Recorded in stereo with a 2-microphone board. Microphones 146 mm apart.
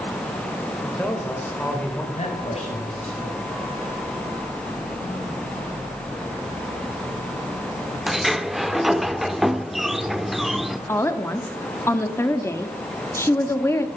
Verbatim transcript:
It tells us how he won't have questions. All at once, on the third day, she was aware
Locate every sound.
0.8 s a man speaking: 10° left (ahead or behind), 2 m
2.1 s a man speaking: 50° left (ahead or behind), 4.5 m
8.1 s a sliding door: centre (ahead or behind), 0.5 m
10.9 s a woman speaking: 20° left (ahead or behind), 0.9 m